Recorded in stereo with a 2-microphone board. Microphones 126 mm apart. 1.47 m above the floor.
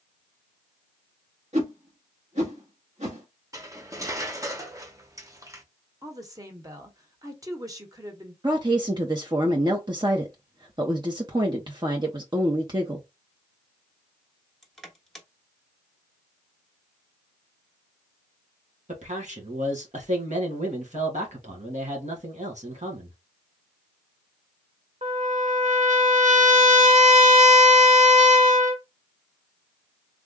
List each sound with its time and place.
1.5 s a whoosh: 65° right (ahead or behind), 1.5 m
3.5 s cutlery clinking: 25° right (ahead or behind), 0.7 m
6.0 s a woman speaking: 30° right (ahead or behind), 1.1 m
8.4 s a woman speaking: 35° right (ahead or behind), 0.6 m
14.6 s crushing: centre (ahead or behind), 1.1 m
18.9 s a man speaking: 70° right (ahead or behind), 1.4 m
25.0 s a trumpet: 70° right (ahead or behind), 0.9 m